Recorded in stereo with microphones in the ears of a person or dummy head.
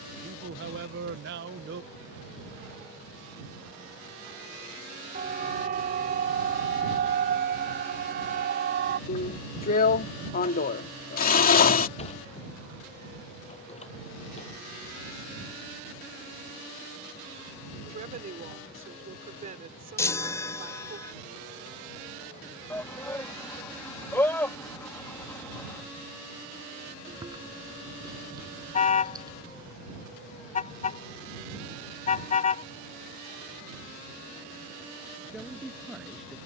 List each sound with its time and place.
0.2 s a man speaking: 55° right (ahead or behind)
5.1 s a siren: 45° right (ahead or behind); by 9.0 s 55° right (ahead or behind)
9.1 s a drill: 50° left (ahead or behind)
12.0 s a sliding door: 35° left (ahead or behind)
17.9 s a woman speaking: 40° right (ahead or behind)
20.0 s a chime: 15° left (ahead or behind)
22.7 s a shout: 15° left (ahead or behind)
27.1 s chewing: 20° right (ahead or behind)
28.7 s a car horn: 40° left (ahead or behind)
35.3 s a man speaking: centre (ahead or behind)